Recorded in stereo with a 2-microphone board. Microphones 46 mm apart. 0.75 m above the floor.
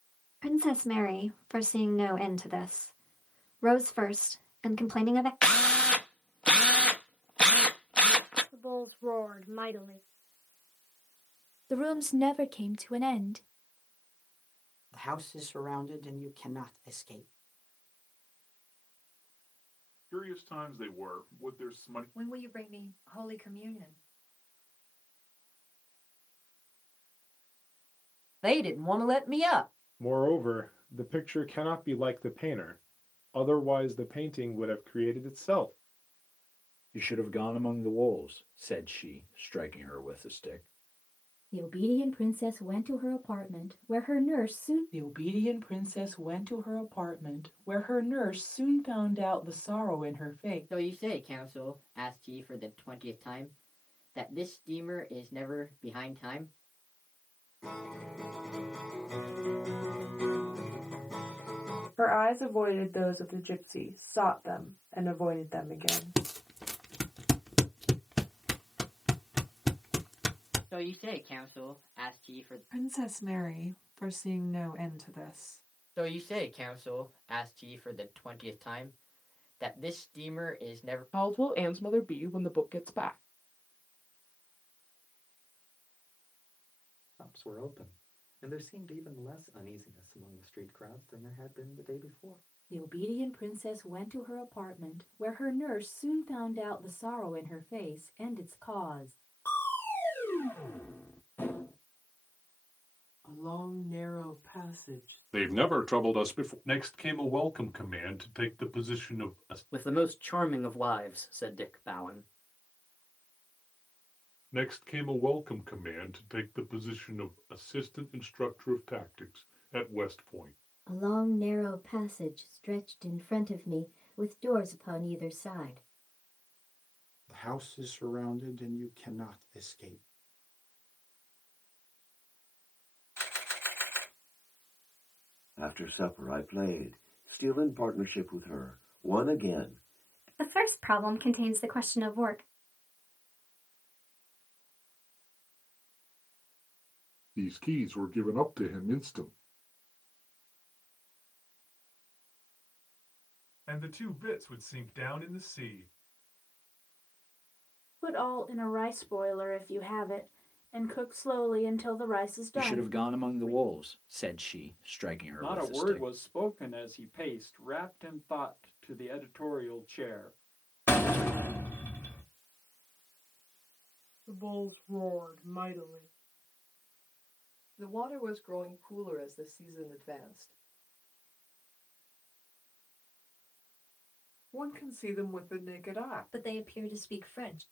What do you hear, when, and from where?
0.4 s a woman speaking: 15° left (ahead or behind), 0.8 m
5.4 s a drill: 20° left (ahead or behind), 0.7 m
8.5 s a woman speaking: 40° right (ahead or behind), 0.5 m
11.7 s a woman speaking: 10° right (ahead or behind), 0.6 m
14.9 s a man speaking: 5° left (ahead or behind), 0.8 m
20.1 s a man speaking: 30° left (ahead or behind), 1.5 m
22.1 s a woman speaking: 40° left (ahead or behind), 1.6 m
28.4 s a woman speaking: 15° right (ahead or behind), 0.8 m
30.0 s a man speaking: 15° left (ahead or behind), 0.5 m
36.9 s a man speaking: 45° left (ahead or behind), 1.2 m
41.5 s a woman speaking: 40° left (ahead or behind), 1.1 m
44.9 s a woman speaking: 30° left (ahead or behind), 1.7 m
50.7 s a man speaking: 5° left (ahead or behind), 1.4 m
57.6 s a guitar: 15° left (ahead or behind), 1.7 m
62.0 s a woman speaking: 65° left (ahead or behind), 1.4 m
65.9 s tape being pulled: 5° left (ahead or behind), 0.5 m
70.7 s a man speaking: 25° left (ahead or behind), 1.1 m
72.7 s a woman speaking: centre (ahead or behind), 1.2 m
76.0 s a man speaking: 5° left (ahead or behind), 1.0 m
81.1 s a woman speaking: 35° left (ahead or behind), 0.7 m
87.2 s a man speaking: 35° left (ahead or behind), 1.6 m
92.7 s a woman speaking: 50° left (ahead or behind), 1.7 m
99.5 s crushing: 50° left (ahead or behind), 0.7 m
103.2 s a woman speaking: 60° left (ahead or behind), 2 m
105.3 s a man speaking: centre (ahead or behind), 0.7 m
106.7 s a man speaking: 20° left (ahead or behind), 1.4 m
109.7 s a man speaking: 40° left (ahead or behind), 0.8 m
114.5 s a man speaking: 15° left (ahead or behind), 0.9 m
120.9 s a woman speaking: 15° left (ahead or behind), 1.3 m
127.3 s a man speaking: 10° left (ahead or behind), 1.7 m
133.2 s a camera shutter: 75° left (ahead or behind), 2.0 m
135.6 s a man speaking: 45° left (ahead or behind), 1.3 m
140.4 s a woman speaking: 45° right (ahead or behind), 0.9 m
147.4 s a man speaking: 10° right (ahead or behind), 1.2 m
153.7 s a man speaking: 75° left (ahead or behind), 2 m
158.0 s a woman speaking: 65° left (ahead or behind), 1.7 m
162.6 s a man speaking: 10° right (ahead or behind), 0.7 m
165.4 s a man speaking: 45° left (ahead or behind), 1.3 m
170.9 s a door slam: 50° left (ahead or behind), 1.7 m
174.3 s a woman speaking: 45° right (ahead or behind), 0.8 m
177.8 s a woman speaking: 20° left (ahead or behind), 1.2 m
184.5 s a woman speaking: 55° left (ahead or behind), 1.4 m
186.3 s a woman speaking: 65° left (ahead or behind), 1.9 m